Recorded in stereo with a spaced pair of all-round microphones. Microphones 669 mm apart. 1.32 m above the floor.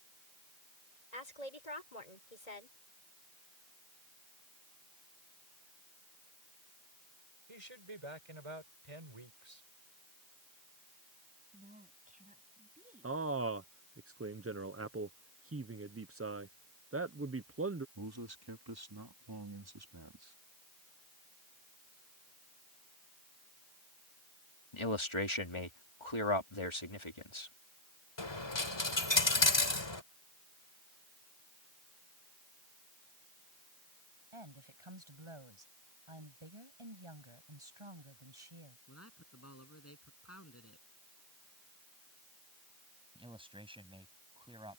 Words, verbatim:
Ask Lady Throckmorton, he said. He should be back in about ten weeks. No, it cannot be. Ah, exclaimed General Apple, heaving a deep sigh. That would be plunder. Moses kept us not long in suspense. An illustration may clear up their significance. And if it comes to blows, I'm bigger and younger and stronger than she is. When I put the ball over, they propounded it. An illustration may clear up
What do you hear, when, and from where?
1.1 s a woman speaking: 80° left
7.5 s a man speaking: 55° right (ahead or behind)
11.5 s a woman speaking: 10° right (ahead or behind)
13.0 s a man speaking: 20° right (ahead or behind)
17.9 s a man speaking: 35° right (ahead or behind)
24.7 s a man speaking: 45° left (ahead or behind)
28.2 s a dropped coin: 40° left (ahead or behind)
34.3 s a woman speaking: 50° right (ahead or behind)
38.9 s a man speaking: 20° left (ahead or behind)
43.1 s a man speaking: 10° right (ahead or behind)